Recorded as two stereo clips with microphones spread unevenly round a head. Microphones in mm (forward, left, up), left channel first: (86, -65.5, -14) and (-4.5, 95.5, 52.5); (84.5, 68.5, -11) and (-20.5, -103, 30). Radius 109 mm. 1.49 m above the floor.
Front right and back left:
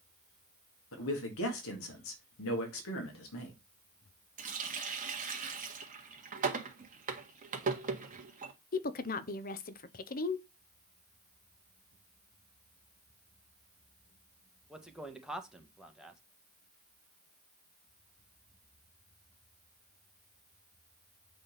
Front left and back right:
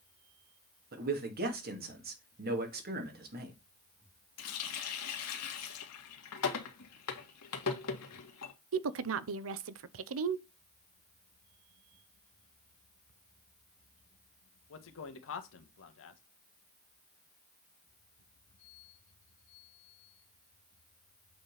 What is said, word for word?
But with the guest incense, no experiment is made. People could not be arrested for picketing. What's it going to cost him? Blount asked.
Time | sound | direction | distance
0.9 | a man speaking | 80° right | 2.5 m
4.4 | a running tap | 85° left | 1.5 m
8.7 | a woman speaking | 100° right | 0.8 m
14.7 | a man speaking | 35° left | 1.7 m